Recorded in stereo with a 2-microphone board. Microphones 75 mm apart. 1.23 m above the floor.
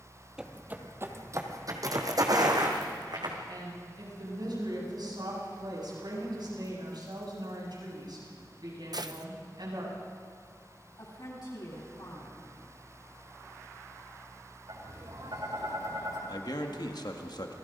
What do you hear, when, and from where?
0.4 s footsteps: 10° right (ahead or behind), 1.4 m; by 3.4 s 65° right (ahead or behind), 3.5 m
3.5 s a woman speaking: 70° right (ahead or behind), 8.5 m
8.9 s a gunshot: 60° right (ahead or behind), 0.9 m
11.0 s a woman speaking: 65° left (ahead or behind), 9 m
14.7 s tapping: 85° right, 5.5 m
16.3 s a man speaking: 65° left (ahead or behind), 1.8 m